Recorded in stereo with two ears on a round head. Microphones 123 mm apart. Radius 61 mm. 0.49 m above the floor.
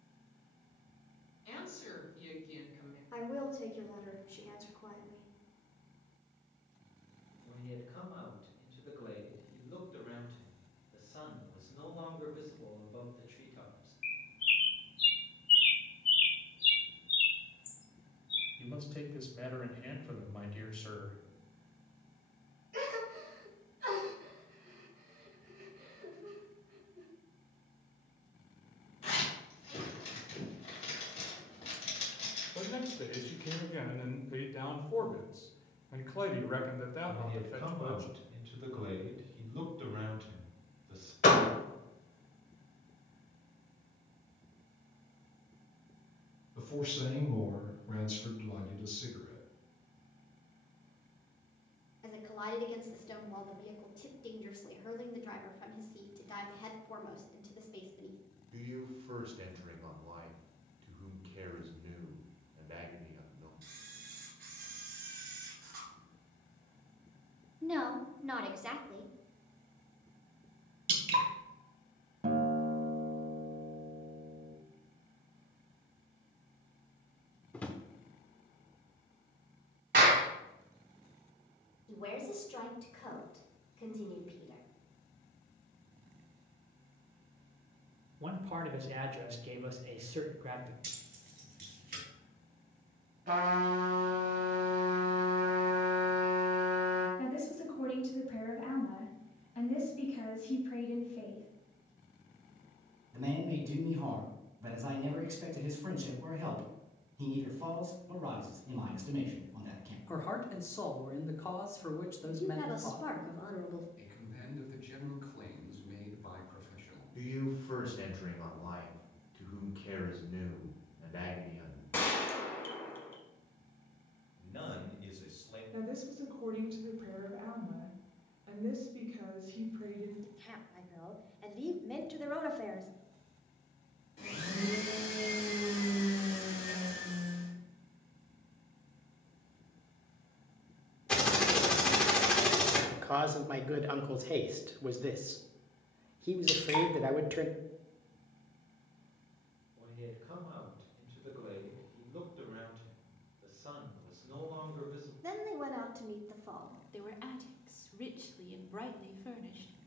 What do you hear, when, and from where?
1.4 s a woman speaking: 50° left (ahead or behind), 3.5 m
3.1 s a woman speaking: 20° left (ahead or behind), 1.7 m
7.4 s a man speaking: 70° left (ahead or behind), 2 m
14.0 s a bird: 60° left (ahead or behind), 1.6 m
18.6 s a man speaking: 5° left (ahead or behind), 2.0 m
22.7 s a gasp: 70° right (ahead or behind), 3.5 m
29.0 s a zipper: 50° left (ahead or behind), 3 m
32.5 s a man speaking: 25° left (ahead or behind), 1.3 m
37.1 s a man speaking: 45° right (ahead or behind), 3 m
41.2 s a door slam: 55° left (ahead or behind), 1.3 m
46.5 s a man speaking: 60° left (ahead or behind), 3.5 m
52.0 s a woman speaking: 35° left (ahead or behind), 1.1 m
58.5 s a man speaking: 40° right (ahead or behind), 1.3 m
63.6 s a camera shutter: 85° right, 2.5 m
67.6 s a woman speaking: 5° right (ahead or behind), 0.9 m
70.9 s dripping: 65° right (ahead or behind), 1.5 m
72.2 s a guitar: 55° right (ahead or behind), 0.5 m
77.5 s a drawer: 10° left (ahead or behind), 0.8 m
79.9 s a clap: 75° right (ahead or behind), 2.5 m
81.9 s a woman speaking: 45° left (ahead or behind), 2 m
88.2 s a man speaking: 45° right (ahead or behind), 1.1 m
90.8 s keys jangling: 75° right (ahead or behind), 3 m
93.3 s a trumpet: 65° right (ahead or behind), 1.9 m
97.2 s a woman speaking: 50° left (ahead or behind), 3 m
103.1 s a man speaking: 25° right (ahead or behind), 3.5 m
110.1 s a man speaking: 20° left (ahead or behind), 0.9 m
112.2 s a woman speaking: 25° left (ahead or behind), 1.0 m
114.0 s a man speaking: 70° left (ahead or behind), 2.5 m
117.2 s a man speaking: 40° left (ahead or behind), 1.6 m
121.9 s a gunshot: 15° left (ahead or behind), 1.4 m
124.4 s a man speaking: 65° left (ahead or behind), 3 m
125.7 s a woman speaking: 40° right (ahead or behind), 1.6 m
130.2 s a woman speaking: centre (ahead or behind), 0.9 m
134.2 s a blender: 50° left (ahead or behind), 1.9 m
141.1 s typing on a keyboard: 5° left (ahead or behind), 1.3 m
142.9 s a man speaking: 15° right (ahead or behind), 0.7 m
146.5 s dripping: 20° left (ahead or behind), 2.0 m
149.8 s a man speaking: 55° right (ahead or behind), 1.5 m
155.2 s a woman speaking: 20° right (ahead or behind), 0.9 m
156.9 s a woman speaking: 15° left (ahead or behind), 1.0 m